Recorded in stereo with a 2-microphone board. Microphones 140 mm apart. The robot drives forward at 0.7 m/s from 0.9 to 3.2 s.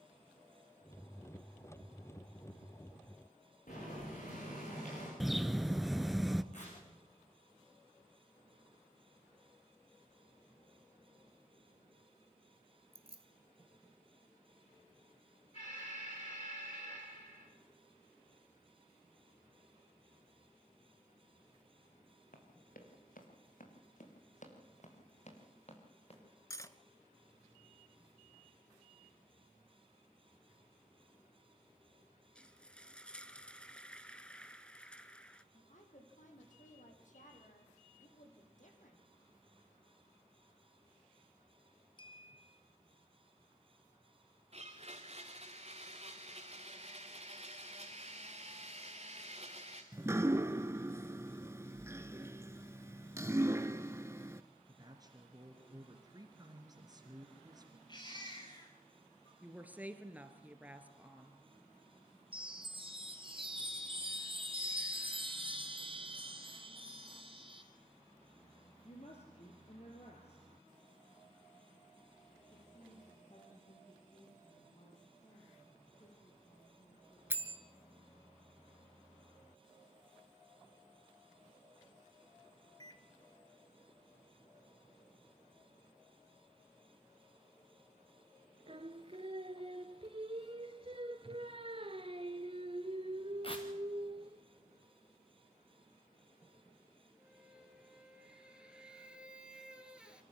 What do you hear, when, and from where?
3.7 s boiling: 75° left (ahead or behind), 9.5 m
5.2 s a bird: centre (ahead or behind), 0.6 m
6.5 s tearing paper: 60° left (ahead or behind), 7.5 m
12.9 s keys jangling: 45° right (ahead or behind), 1.1 m
15.5 s an alarm: 50° left (ahead or behind), 8.5 m
22.3 s running footsteps: 85° left, 3.5 m; by 26.2 s 45° left (ahead or behind), 4 m
26.5 s cutlery clinking: 25° left (ahead or behind), 0.7 m
32.4 s frying: 10° left (ahead or behind), 0.8 m
35.5 s a woman speaking: 65° left (ahead or behind), 3.5 m
42.0 s a clink: 35° left (ahead or behind), 1.4 m
44.5 s a blender: 50° right (ahead or behind), 2.5 m
49.9 s dripping: 20° right (ahead or behind), 0.6 m
54.7 s a woman speaking: 30° right (ahead or behind), 1.9 m
57.9 s a baby crying: 30° left (ahead or behind), 5 m
59.4 s a woman speaking: 10° right (ahead or behind), 1.5 m
62.3 s a chime: 40° right (ahead or behind), 2 m
68.8 s a woman speaking: 50° left (ahead or behind), 2.5 m
72.5 s a woman speaking: 50° left (ahead or behind), 8.5 m
77.3 s a bell: 15° right (ahead or behind), 0.9 m
82.8 s a microwave: 30° left (ahead or behind), 1.4 m
88.7 s singing: 45° right (ahead or behind), 0.8 m
93.4 s tearing paper: 40° left (ahead or behind), 2.5 m
97.2 s a squeak: 5° right (ahead or behind), 1.4 m